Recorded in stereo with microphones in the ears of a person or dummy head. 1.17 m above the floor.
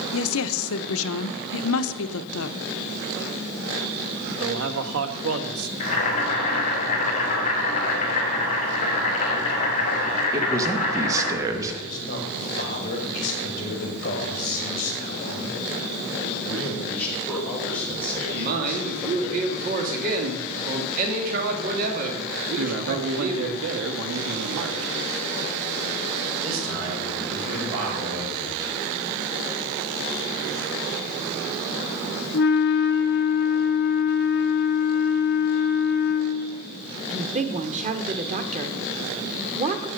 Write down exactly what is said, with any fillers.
Yes, yes, said Brajan. It must be looked up. They'll have a hot brothers. It was up these stairs. No, Father, it's under the gods. We have reached for others and say, mind, if you appear before us again, on any charge whatever, we remember we went there together when you came to March. This time, we can walk away. And the big one shouted at the doctor, "Walk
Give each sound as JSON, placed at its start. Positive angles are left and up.
{"t": 0.1, "sound": "a woman speaking", "side_deg": 75, "distance_m": 0.8}
{"t": 4.4, "sound": "a man speaking", "side_deg": -75, "distance_m": 1.5}
{"t": 5.8, "sound": "boiling", "side_deg": 40, "distance_m": 5.0}
{"t": 10.3, "sound": "a man speaking", "side_deg": -20, "distance_m": 2.0}
{"t": 11.8, "sound": "a man speaking", "side_deg": 45, "distance_m": 5.0}
{"t": 16.4, "sound": "a man speaking", "side_deg": 10, "distance_m": 5.0}
{"t": 18.3, "sound": "a man speaking", "side_deg": -45, "distance_m": 2.0}
{"t": 22.6, "sound": "a man speaking", "side_deg": -70, "distance_m": 1.5}
{"t": 26.4, "sound": "a man speaking", "side_deg": -75, "distance_m": 7.0}
{"t": 32.3, "sound": "a flute", "side_deg": 60, "distance_m": 1.2}
{"t": 37.1, "sound": "a woman speaking", "side_deg": -35, "distance_m": 1.2}